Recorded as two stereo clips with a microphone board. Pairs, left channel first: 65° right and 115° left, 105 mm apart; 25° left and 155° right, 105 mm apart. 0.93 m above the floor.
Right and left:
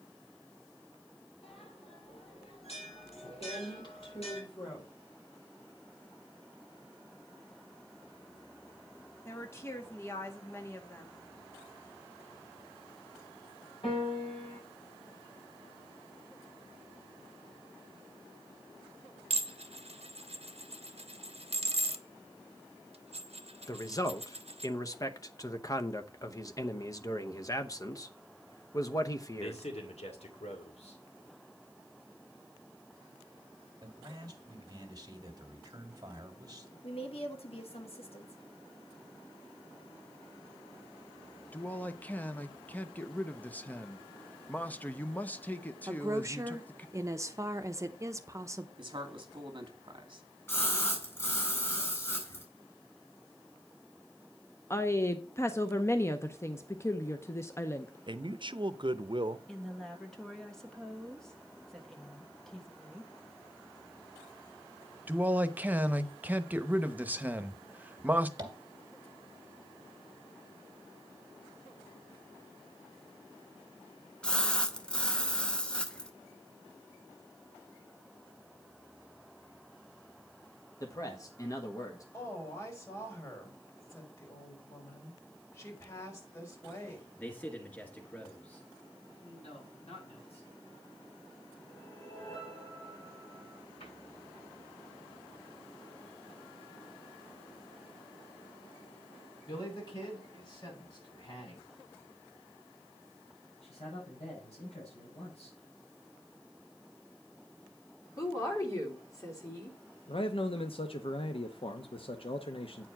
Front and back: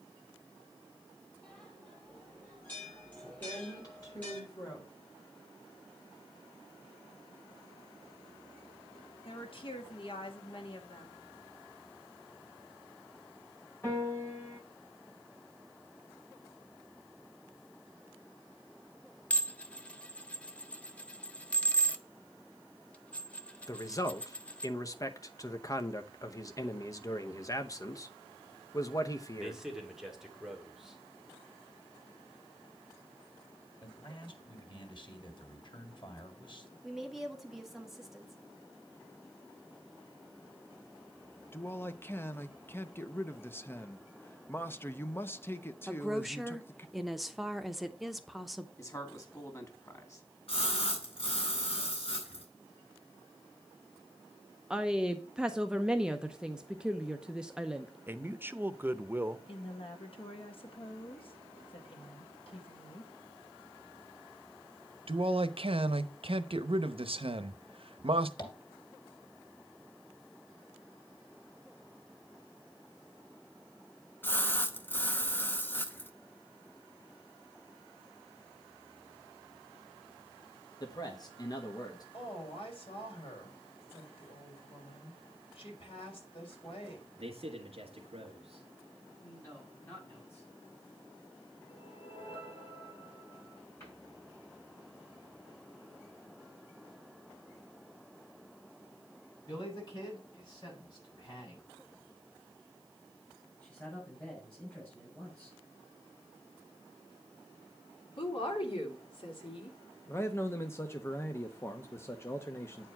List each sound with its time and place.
1.4 s a bell: 50° right, 5 m
3.4 s a woman speaking: 30° right, 4.5 m
9.2 s a woman speaking: 5° right, 1.8 m
13.8 s a piano: 40° right, 5 m
19.3 s dishes clattering: 100° left, 0.8 m
23.7 s a man speaking: 20° right, 0.8 m
29.3 s a man speaking: 70° right, 2.0 m
33.8 s a man speaking: 60° left, 1.8 m
36.8 s a woman speaking: 70° right, 1.7 m
41.5 s a man speaking: 15° right, 0.6 m
45.9 s a woman speaking: 115° left, 0.7 m
48.8 s a man speaking: 80° left, 1.7 m
50.5 s a splash: 5° right, 3.5 m
54.7 s a woman speaking: 85° right, 0.7 m
58.1 s a man speaking: 135° left, 0.6 m
59.5 s a woman speaking: 15° left, 1.4 m
65.1 s a man speaking: 175° right, 0.8 m
68.4 s tapping: 65° left, 1.8 m
74.2 s a splash: 5° right, 0.8 m
80.8 s a man speaking: 20° right, 1.4 m
82.1 s a woman speaking: 10° right, 4 m
87.2 s a man speaking: 145° right, 2 m
89.2 s a man speaking: 45° right, 6.5 m
91.7 s a whoosh: 15° right, 5 m
93.8 s a cupboard door: 45° right, 7 m
99.5 s a man speaking: 25° right, 6.5 m
103.6 s a man speaking: 55° right, 6.5 m
108.2 s a woman speaking: 10° right, 3 m
110.1 s a man speaking: 40° right, 0.7 m